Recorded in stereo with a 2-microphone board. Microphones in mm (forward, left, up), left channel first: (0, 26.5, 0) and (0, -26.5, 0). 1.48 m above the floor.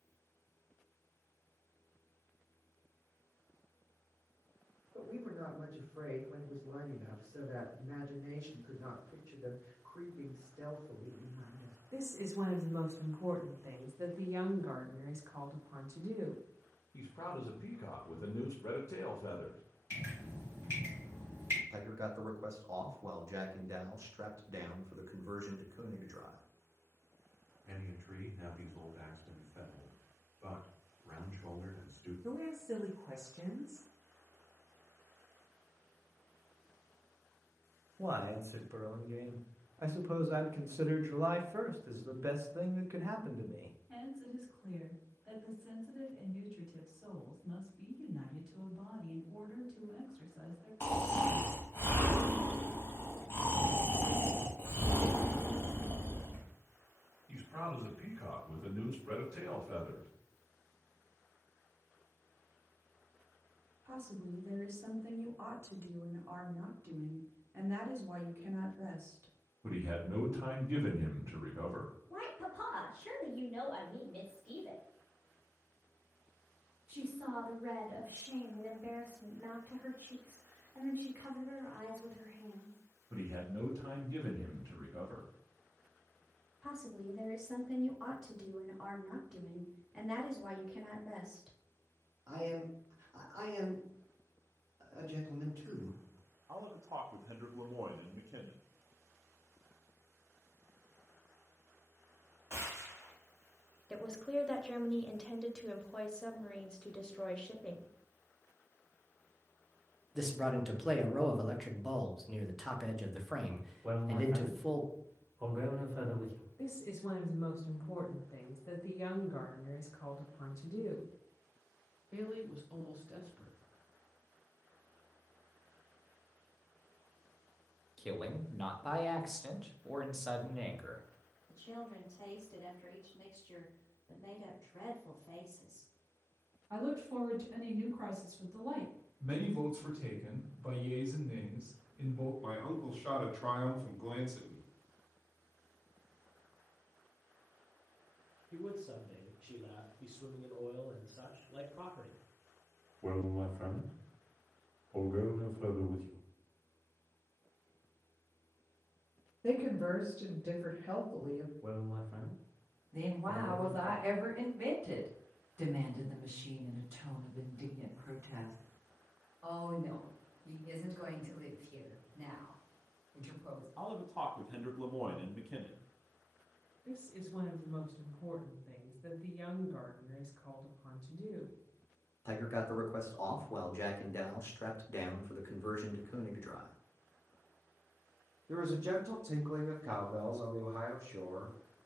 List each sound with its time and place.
4.9 s a woman speaking: 70° right (ahead or behind), 1.9 m
11.9 s a woman speaking: 55° right (ahead or behind), 0.7 m
16.9 s a man speaking: 65° left (ahead or behind), 0.5 m
19.9 s dripping: 50° right (ahead or behind), 1.8 m
21.7 s a man speaking: 60° right (ahead or behind), 0.6 m
27.6 s a man speaking: 50° right (ahead or behind), 1.7 m
32.2 s a woman speaking: 60° right (ahead or behind), 0.5 m
38.0 s a man speaking: 50° right (ahead or behind), 0.5 m
43.9 s a woman speaking: 15° right (ahead or behind), 1.5 m
50.8 s snoring: 35° left (ahead or behind), 0.9 m
57.3 s a man speaking: 70° right (ahead or behind), 1.9 m
63.9 s a woman speaking: 45° right (ahead or behind), 1.0 m
69.6 s a man speaking: 65° right (ahead or behind), 0.8 m
72.1 s a woman speaking: 10° left (ahead or behind), 1.0 m
76.9 s a woman speaking: 30° right (ahead or behind), 1.3 m
83.1 s a man speaking: 85° right, 1.6 m
86.6 s a woman speaking: 10° right (ahead or behind), 1.3 m
92.3 s a man speaking: 65° right (ahead or behind), 1.6 m
96.5 s a man speaking: 70° right (ahead or behind), 0.5 m
102.5 s a gunshot: 50° right (ahead or behind), 1.2 m
103.9 s a woman speaking: 15° left (ahead or behind), 0.5 m
110.2 s a man speaking: 5° right (ahead or behind), 0.6 m
113.8 s a man speaking: 35° right (ahead or behind), 1.2 m
116.6 s a woman speaking: 50° left (ahead or behind), 1.0 m
122.1 s a woman speaking: 25° right (ahead or behind), 1.0 m
128.0 s a man speaking: centre (ahead or behind), 0.6 m
131.5 s a woman speaking: 50° left (ahead or behind), 0.9 m
136.7 s a woman speaking: 80° right, 1.9 m
139.2 s a man speaking: 30° right (ahead or behind), 1.4 m
142.4 s a man speaking: centre (ahead or behind), 1.1 m
148.5 s a man speaking: 15° right (ahead or behind), 0.7 m
153.0 s a man speaking: 30° right (ahead or behind), 1.5 m
159.4 s a woman speaking: 35° right (ahead or behind), 1.0 m
161.6 s a man speaking: 30° right (ahead or behind), 0.7 m
162.9 s a woman speaking: 40° right (ahead or behind), 1.6 m
169.4 s a woman speaking: 40° right (ahead or behind), 1.8 m
173.8 s a man speaking: 5° right (ahead or behind), 0.8 m
176.8 s a woman speaking: 5° right (ahead or behind), 0.7 m
182.2 s a man speaking: 45° left (ahead or behind), 0.7 m
188.5 s a man speaking: 55° right (ahead or behind), 0.5 m